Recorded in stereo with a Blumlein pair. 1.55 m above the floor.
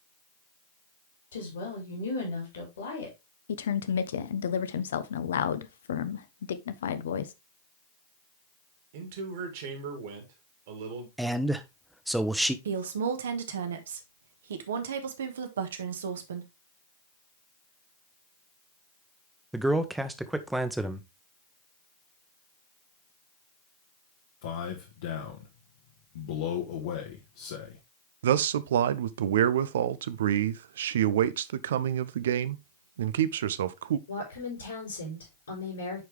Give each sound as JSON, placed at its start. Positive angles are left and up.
{"t": 1.3, "sound": "a woman speaking", "azimuth_deg": 65, "distance_m": 3.5}
{"t": 3.5, "sound": "a woman speaking", "azimuth_deg": 65, "distance_m": 0.9}
{"t": 8.9, "sound": "a man speaking", "azimuth_deg": -55, "distance_m": 2.5}
{"t": 11.2, "sound": "a man speaking", "azimuth_deg": -5, "distance_m": 1.0}
{"t": 12.7, "sound": "a woman speaking", "azimuth_deg": -65, "distance_m": 1.4}
{"t": 19.5, "sound": "a man speaking", "azimuth_deg": -5, "distance_m": 1.1}
{"t": 24.4, "sound": "a man speaking", "azimuth_deg": 60, "distance_m": 1.5}
{"t": 28.2, "sound": "a man speaking", "azimuth_deg": -60, "distance_m": 0.6}
{"t": 34.1, "sound": "a woman speaking", "azimuth_deg": 70, "distance_m": 5.5}